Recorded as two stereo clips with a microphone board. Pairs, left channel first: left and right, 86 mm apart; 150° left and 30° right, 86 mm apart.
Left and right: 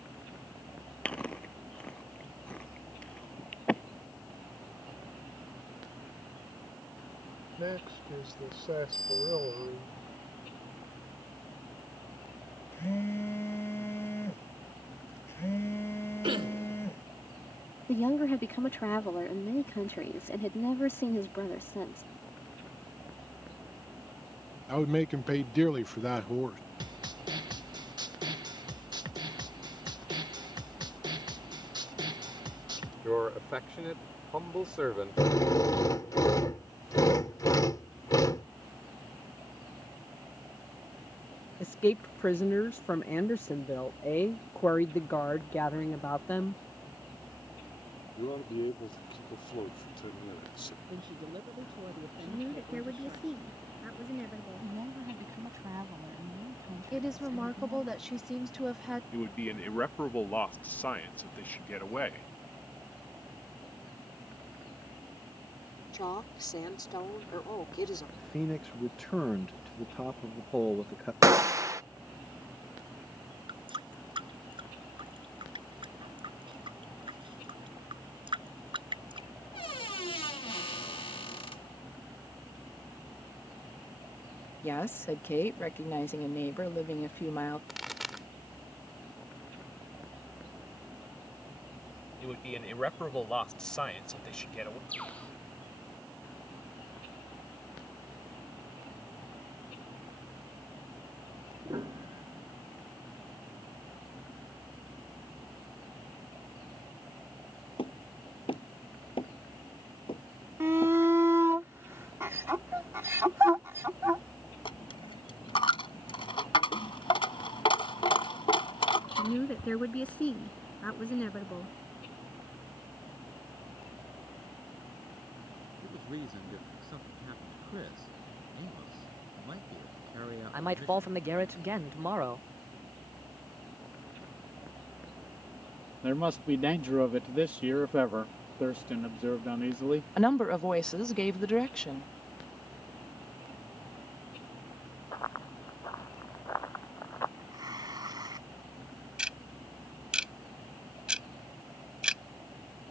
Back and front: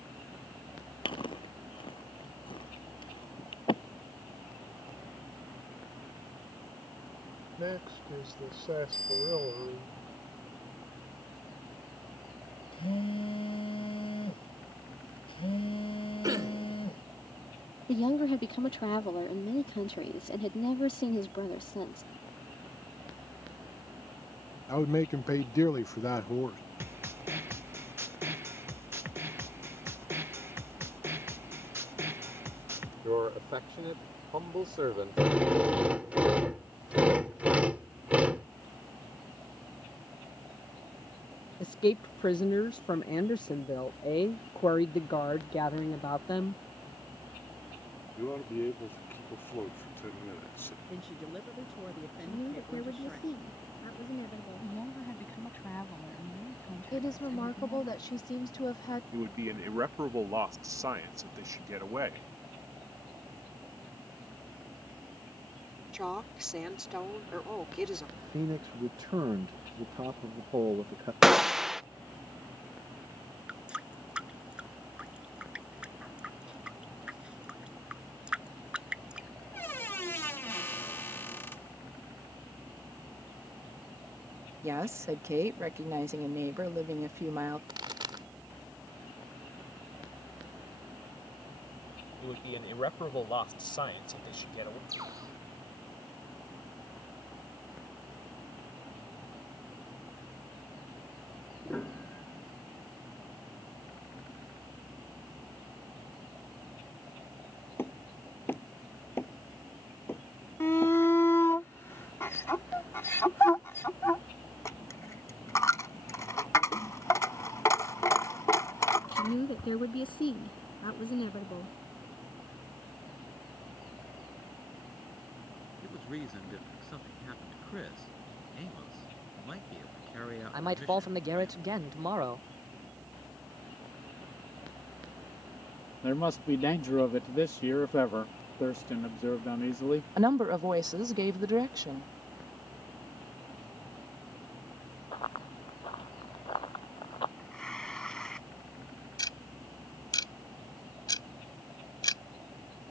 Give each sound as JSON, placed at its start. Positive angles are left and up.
{"t": 1.1, "sound": "chewing", "azimuth_deg": 165}
{"t": 7.6, "sound": "a man speaking", "azimuth_deg": -60}
{"t": 8.9, "sound": "a bicycle bell", "azimuth_deg": 70}
{"t": 12.7, "sound": "a phone buzzing", "azimuth_deg": 150}
{"t": 16.2, "sound": "throat clearing", "azimuth_deg": -75}
{"t": 17.9, "sound": "a woman speaking", "azimuth_deg": 155}
{"t": 24.7, "sound": "a man speaking", "azimuth_deg": 180}
{"t": 26.8, "sound": "a snare drum", "azimuth_deg": -85}
{"t": 33.0, "sound": "a man speaking", "azimuth_deg": -10}
{"t": 35.2, "sound": "a drill", "azimuth_deg": 45}
{"t": 41.6, "sound": "a woman speaking", "azimuth_deg": 150}
{"t": 48.2, "sound": "a man speaking", "azimuth_deg": 85}
{"t": 50.9, "sound": "a woman speaking", "azimuth_deg": -120}
{"t": 52.2, "sound": "a woman speaking", "azimuth_deg": -170}
{"t": 54.6, "sound": "a woman speaking", "azimuth_deg": -140}
{"t": 56.9, "sound": "a woman speaking", "azimuth_deg": -175}
{"t": 59.1, "sound": "a man speaking", "azimuth_deg": 20}
{"t": 65.9, "sound": "a woman speaking", "azimuth_deg": 55}
{"t": 68.2, "sound": "a man speaking", "azimuth_deg": 5}
{"t": 71.2, "sound": "a gunshot", "azimuth_deg": -115}
{"t": 73.5, "sound": "a running tap", "azimuth_deg": -110}
{"t": 79.5, "sound": "a squeak", "azimuth_deg": 85}
{"t": 84.6, "sound": "a woman speaking", "azimuth_deg": 25}
{"t": 87.7, "sound": "a pop", "azimuth_deg": 0}
{"t": 92.2, "sound": "a man speaking", "azimuth_deg": 175}
{"t": 94.9, "sound": "a bird", "azimuth_deg": 15}
{"t": 101.7, "sound": "a piano", "azimuth_deg": -130}
{"t": 107.8, "sound": "hammering", "azimuth_deg": 85}
{"t": 110.6, "sound": "a shout", "azimuth_deg": -150}
{"t": 114.7, "sound": "a dropped coin", "azimuth_deg": 95}
{"t": 119.1, "sound": "a woman speaking", "azimuth_deg": 165}
{"t": 125.8, "sound": "a man speaking", "azimuth_deg": -125}
{"t": 130.5, "sound": "a man speaking", "azimuth_deg": -40}
{"t": 136.0, "sound": "a man speaking", "azimuth_deg": -160}
{"t": 140.2, "sound": "a woman speaking", "azimuth_deg": 10}
{"t": 145.1, "sound": "running footsteps", "azimuth_deg": 135}
{"t": 147.4, "sound": "tearing paper", "azimuth_deg": -130}
{"t": 149.2, "sound": "ticking", "azimuth_deg": -170}